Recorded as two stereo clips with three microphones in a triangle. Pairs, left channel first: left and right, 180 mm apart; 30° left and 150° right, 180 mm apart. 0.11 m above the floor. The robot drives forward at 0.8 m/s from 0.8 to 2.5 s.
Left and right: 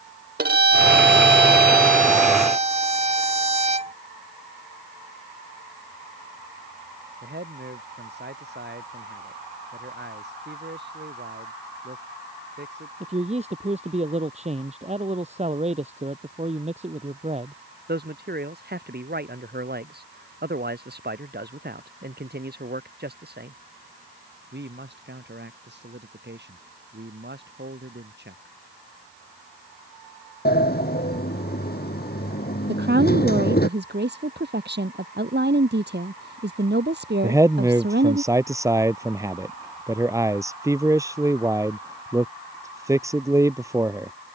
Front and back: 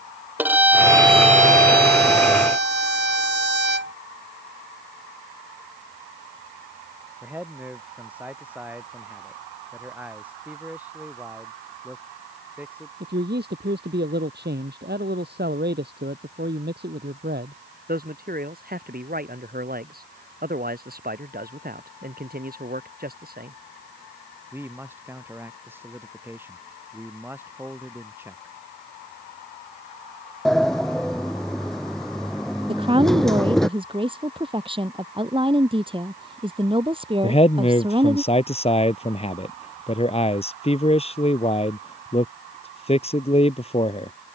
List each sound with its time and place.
0.4 s a violin: 70° right; by 4.0 s 145° right
7.2 s a man speaking: 70° right
13.0 s a man speaking: 140° right
17.9 s a man speaking: 115° right
24.5 s a man speaking: 70° right
30.4 s a sliding door: 120° left
32.7 s a woman speaking: 90° right
37.2 s a man speaking: 20° right